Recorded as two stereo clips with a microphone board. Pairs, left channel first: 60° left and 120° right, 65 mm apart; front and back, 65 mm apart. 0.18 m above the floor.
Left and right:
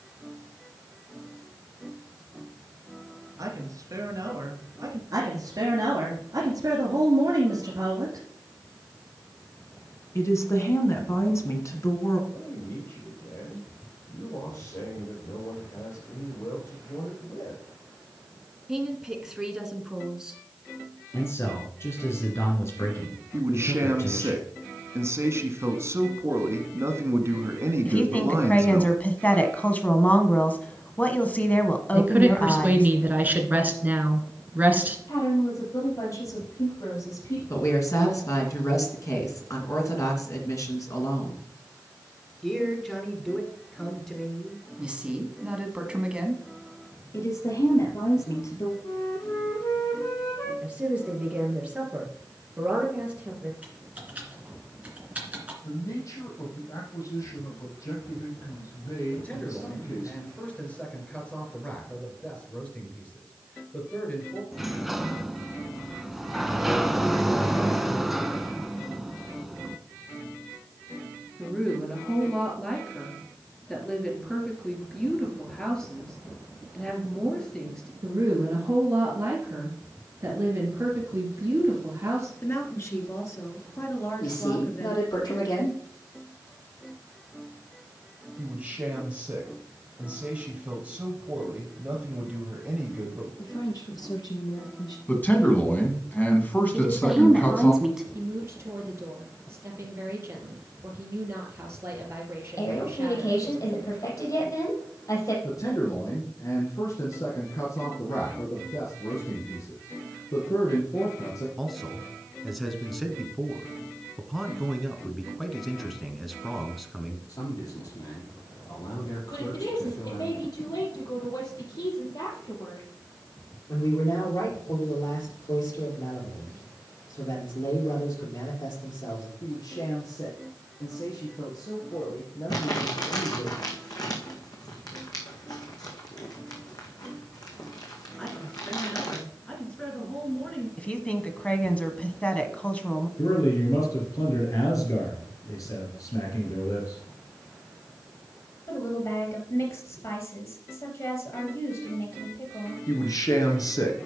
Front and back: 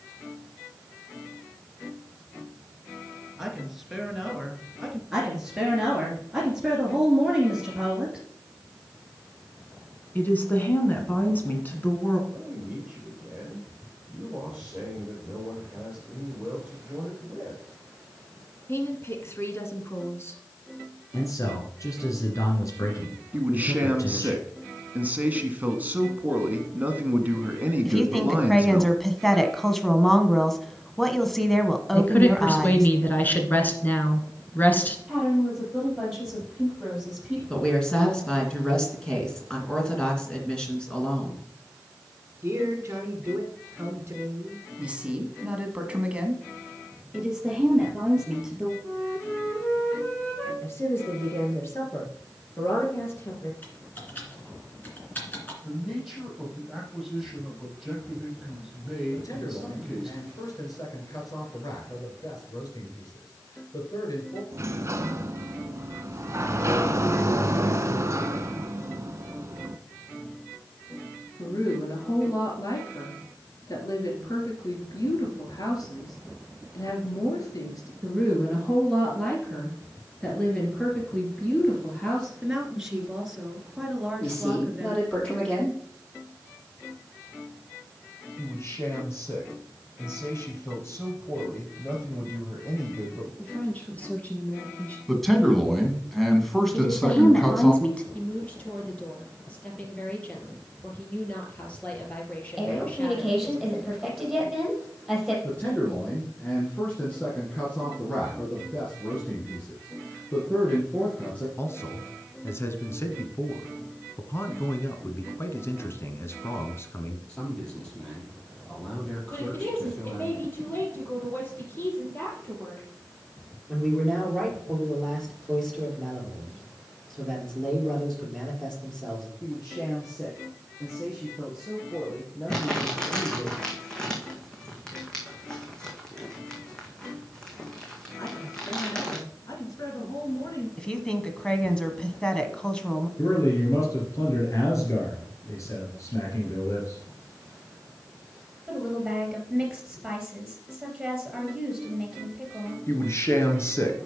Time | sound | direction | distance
3.4 | a woman speaking | 95° right | 2.5 m
5.1 | a woman speaking | 100° right | 2.5 m
10.2 | a woman speaking | 55° left | 2 m
12.3 | a man speaking | 95° left | 3.5 m
18.7 | a woman speaking | 40° right | 1.8 m
21.1 | a man speaking | 20° left | 1.9 m
23.3 | a man speaking | 125° right | 1.4 m
27.9 | a woman speaking | 85° left | 1.0 m
31.9 | a woman speaking | 60° right | 1.7 m
35.1 | a woman speaking | 95° left | 5 m
37.5 | a woman speaking | 75° left | 2.5 m
42.4 | a man speaking | 135° left | 1.6 m
44.8 | a woman speaking | 155° right | 1.6 m
47.1 | a woman speaking | 100° left | 5 m
48.8 | a flute | 55° left | 6.5 m
50.6 | a woman speaking | 50° right | 3.5 m
53.6 | typing on a keyboard | 55° right | 2.5 m
55.6 | a man speaking | 90° left | 5 m
59.1 | a man speaking | 10° right | 3.5 m
64.5 | a sliding door | 155° left | 0.6 m
71.4 | a woman speaking | 20° right | 3 m
78.0 | a woman speaking | 75° right | 3.5 m
82.4 | a woman speaking | 100° left | 2 m
84.2 | a woman speaking | 80° left | 5.5 m
88.4 | a man speaking | 50° right | 4 m
93.4 | a woman speaking | 70° left | 3 m
95.1 | a man speaking | 90° left | 1.7 m
96.7 | a woman speaking | 45° right | 1.1 m
98.1 | a woman speaking | 70° right | 4 m
102.6 | a woman speaking | 90° left | 5 m
105.4 | a man speaking | 65° left | 2 m
111.6 | a man speaking | 30° right | 1.5 m
117.3 | a man speaking | 80° left | 4.5 m
119.3 | a woman speaking | 60° left | 5.5 m
123.7 | a man speaking | 85° left | 4 m
129.4 | a man speaking | 50° left | 3.5 m
132.5 | crumpling | 80° left | 1.9 m
138.2 | a woman speaking | 10° right | 2 m
140.8 | a woman speaking | 50° left | 1.0 m
143.2 | a man speaking | 35° left | 2.5 m
148.7 | a woman speaking | 100° left | 3.5 m
152.9 | a man speaking | 45° left | 2 m